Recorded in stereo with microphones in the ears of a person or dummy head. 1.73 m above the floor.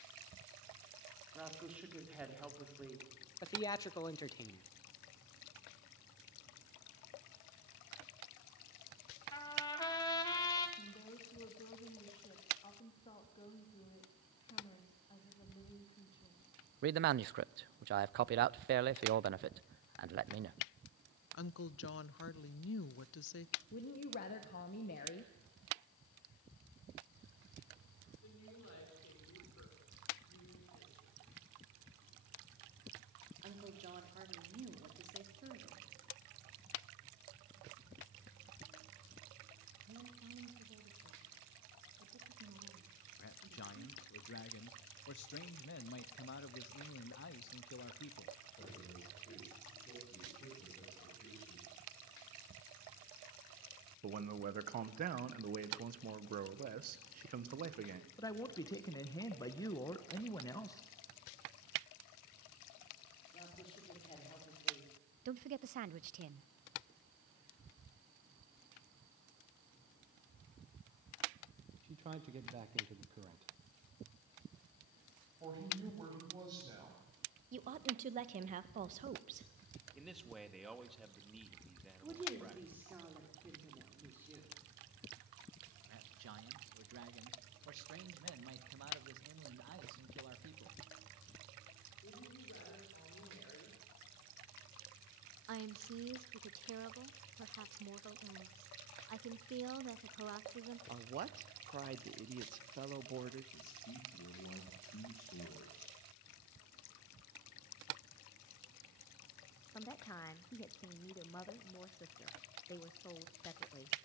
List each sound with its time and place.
1.3 s a woman speaking: 5° right (ahead or behind), 3.5 m
3.4 s a man speaking: 20° left (ahead or behind), 0.6 m
9.3 s a trumpet: 20° left (ahead or behind), 2 m
10.8 s a woman speaking: 30° left (ahead or behind), 3 m
16.8 s a man speaking: 55° right (ahead or behind), 0.6 m
21.3 s a woman speaking: 65° left (ahead or behind), 0.6 m
23.7 s a woman speaking: 45° left (ahead or behind), 1.2 m
28.1 s a woman speaking: 85° left, 6.5 m
33.4 s a woman speaking: 45° right (ahead or behind), 4 m
39.9 s a woman speaking: 70° right (ahead or behind), 3 m
43.2 s a man speaking: 60° left (ahead or behind), 1.0 m
48.6 s a man speaking: 40° left (ahead or behind), 9.5 m
54.0 s a man speaking: 50° right (ahead or behind), 1.4 m
58.2 s a man speaking: 15° left (ahead or behind), 1.1 m
63.3 s a woman speaking: 30° left (ahead or behind), 5.5 m
65.2 s a woman speaking: 45° right (ahead or behind), 0.5 m
71.8 s a man speaking: 35° right (ahead or behind), 1.3 m
75.4 s a woman speaking: 25° right (ahead or behind), 9 m
77.5 s a woman speaking: 45° right (ahead or behind), 1.7 m
80.0 s a man speaking: 5° right (ahead or behind), 2.5 m
82.0 s a woman speaking: 15° right (ahead or behind), 4.5 m
85.9 s a man speaking: 80° right, 2 m
92.0 s a woman speaking: 60° left (ahead or behind), 5 m
95.5 s a woman speaking: 85° right, 0.8 m
100.9 s a woman speaking: 50° right (ahead or behind), 0.9 m
103.5 s a man speaking: 75° left (ahead or behind), 2.5 m
109.7 s a woman speaking: 15° left (ahead or behind), 0.6 m